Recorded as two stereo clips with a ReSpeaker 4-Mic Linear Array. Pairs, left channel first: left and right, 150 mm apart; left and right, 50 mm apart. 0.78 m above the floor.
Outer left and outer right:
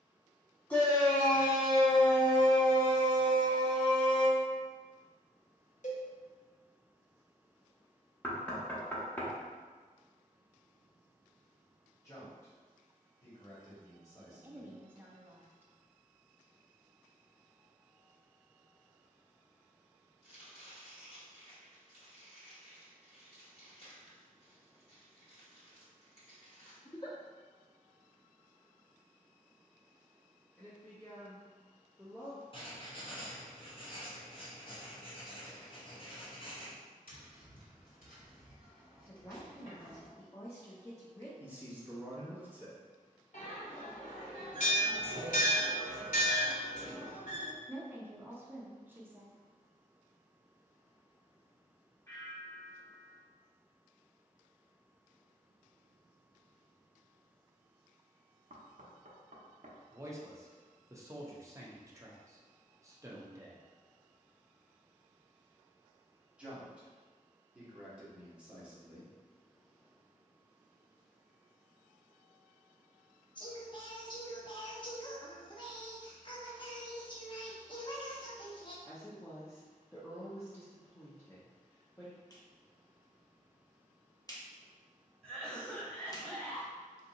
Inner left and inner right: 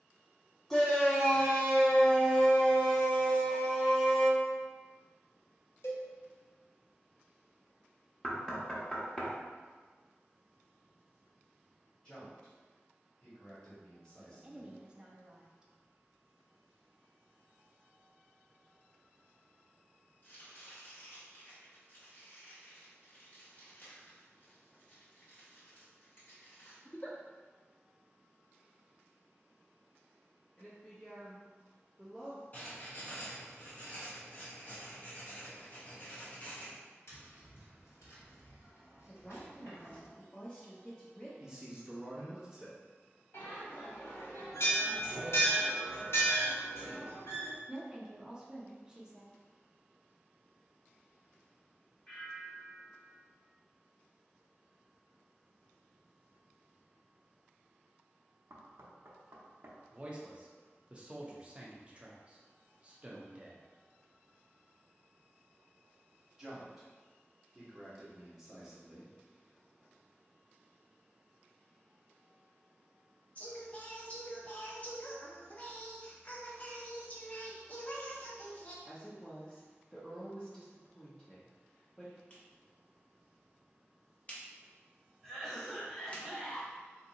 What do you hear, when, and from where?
0.7 s a shout: 10° left (ahead or behind), 0.7 m
5.8 s a cowbell: 60° left (ahead or behind), 0.7 m
8.2 s knocking: 10° left (ahead or behind), 0.8 m
12.0 s a man speaking: 20° left (ahead or behind), 1.9 m
14.3 s a woman speaking: 15° right (ahead or behind), 0.6 m
20.2 s chopping: 45° left (ahead or behind), 1.3 m
26.9 s a giggle: 30° left (ahead or behind), 0.7 m
30.6 s a woman speaking: 10° left (ahead or behind), 0.7 m
32.5 s writing: 35° left (ahead or behind), 0.9 m
37.1 s tapping: 85° left, 1.8 m
39.1 s a woman speaking: 15° left (ahead or behind), 0.6 m
41.4 s a man speaking: 10° right (ahead or behind), 1.2 m
43.3 s a bell: 75° left (ahead or behind), 1.3 m
47.7 s a woman speaking: 15° right (ahead or behind), 0.5 m
52.1 s a bell: 15° left (ahead or behind), 1.7 m
58.5 s knocking: 65° right (ahead or behind), 0.5 m
59.9 s a man speaking: 20° right (ahead or behind), 0.6 m
66.4 s a man speaking: 10° right (ahead or behind), 1.3 m
73.3 s singing: 35° left (ahead or behind), 0.7 m
78.8 s a woman speaking: 15° left (ahead or behind), 0.6 m
82.3 s a clap: 25° left (ahead or behind), 0.7 m
85.2 s a cough: 5° left (ahead or behind), 1.2 m